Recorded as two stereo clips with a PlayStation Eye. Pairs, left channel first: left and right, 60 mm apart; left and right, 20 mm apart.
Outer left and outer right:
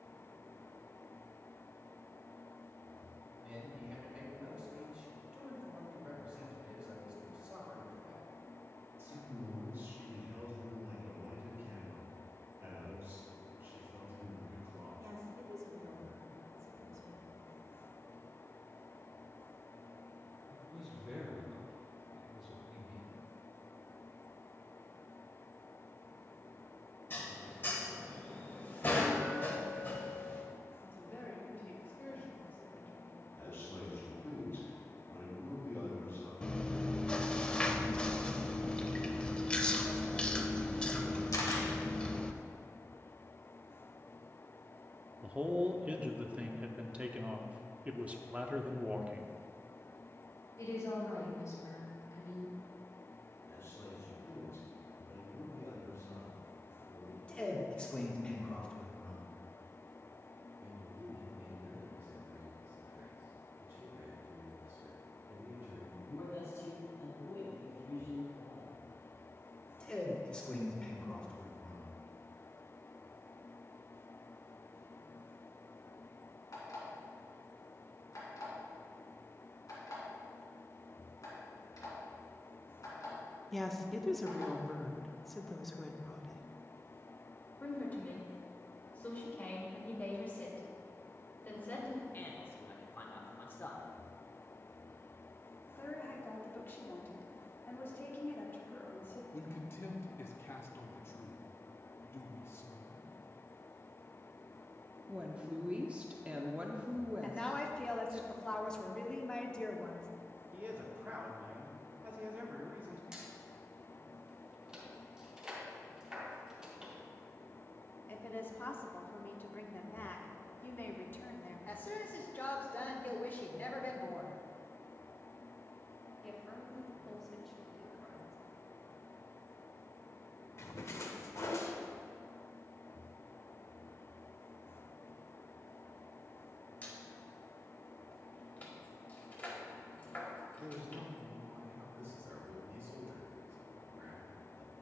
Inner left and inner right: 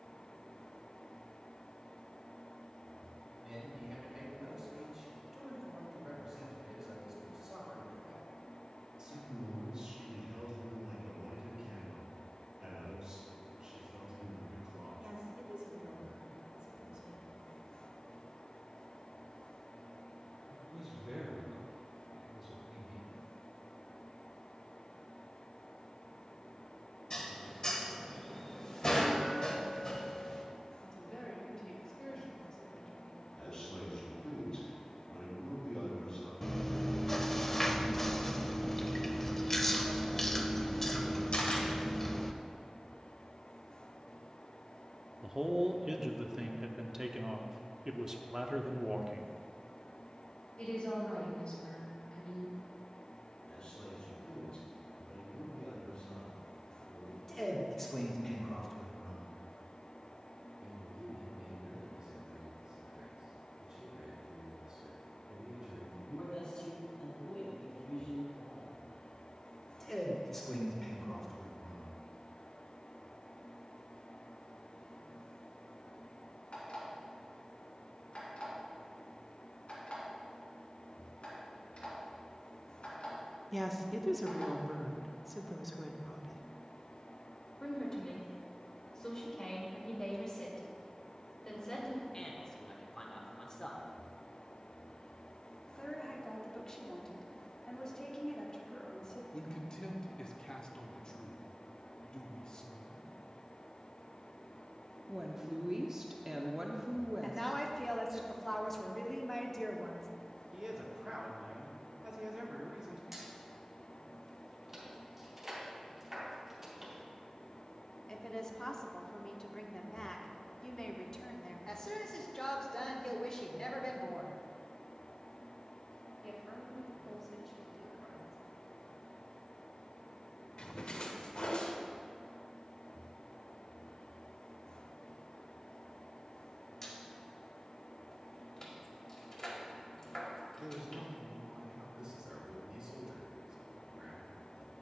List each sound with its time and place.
3.4 s a man speaking: 30° right (ahead or behind), 3 m
9.0 s a man speaking: 45° right (ahead or behind), 3 m
15.0 s a woman speaking: 60° right (ahead or behind), 1.8 m
20.5 s a man speaking: 5° right (ahead or behind), 1.3 m
27.1 s dishes clattering: 35° left (ahead or behind), 1.3 m
30.8 s a woman speaking: 35° left (ahead or behind), 1.8 m
33.3 s a man speaking: 40° left (ahead or behind), 3 m
36.4 s chewing: 15° left (ahead or behind), 0.5 m
41.3 s a camera shutter: 75° left (ahead or behind), 1.5 m
45.2 s a man speaking: 20° right (ahead or behind), 0.6 m
50.6 s a woman speaking: 65° left (ahead or behind), 3 m
53.5 s a man speaking: 50° left (ahead or behind), 2.5 m
57.3 s a man speaking: 20° left (ahead or behind), 1.3 m
60.6 s a man speaking: 45° right (ahead or behind), 1.2 m
66.0 s a man speaking: 50° left (ahead or behind), 2.5 m
69.8 s a man speaking: 15° left (ahead or behind), 1.7 m
76.5 s an alarm clock: 85° left, 3 m
83.5 s a woman speaking: centre (ahead or behind), 0.7 m
87.6 s a woman speaking: 30° left (ahead or behind), 2 m
92.1 s a man speaking: 35° left (ahead or behind), 1.2 m
95.8 s a woman speaking: 35° left (ahead or behind), 1.2 m
99.3 s a man speaking: 45° left (ahead or behind), 0.9 m
105.1 s a woman speaking: 20° right (ahead or behind), 0.7 m
107.2 s a woman speaking: 15° left (ahead or behind), 0.8 m
110.5 s a man speaking: 30° right (ahead or behind), 0.9 m
113.1 s a squeak: 15° right (ahead or behind), 2.5 m
118.1 s a woman speaking: 35° left (ahead or behind), 0.8 m
121.7 s a woman speaking: 30° left (ahead or behind), 1.1 m
126.2 s a woman speaking: centre (ahead or behind), 1.9 m
130.6 s a splash: 55° left (ahead or behind), 0.7 m
136.8 s a squeak: 30° left (ahead or behind), 1.8 m
140.6 s a man speaking: 30° right (ahead or behind), 1.2 m
142.0 s a man speaking: 45° right (ahead or behind), 2 m